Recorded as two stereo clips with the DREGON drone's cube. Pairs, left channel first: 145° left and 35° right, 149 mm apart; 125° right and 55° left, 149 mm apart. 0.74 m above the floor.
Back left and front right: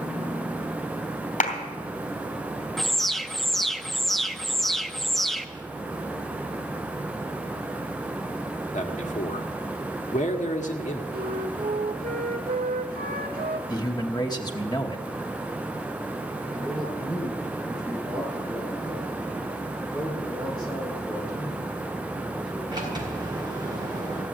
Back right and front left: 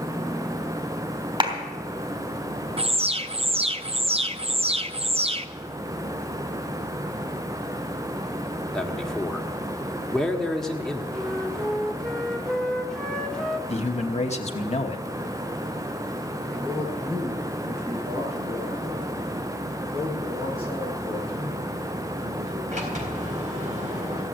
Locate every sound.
1.4 s a clap: 110° left, 3 m
2.8 s an alarm: 55° left, 0.5 m
8.7 s a man speaking: 150° left, 1.5 m
11.1 s a flute: 40° right, 0.9 m
13.7 s a man speaking: 155° right, 1.1 m
16.5 s a man speaking: 60° left, 10 m
22.7 s a sliding door: 25° left, 4 m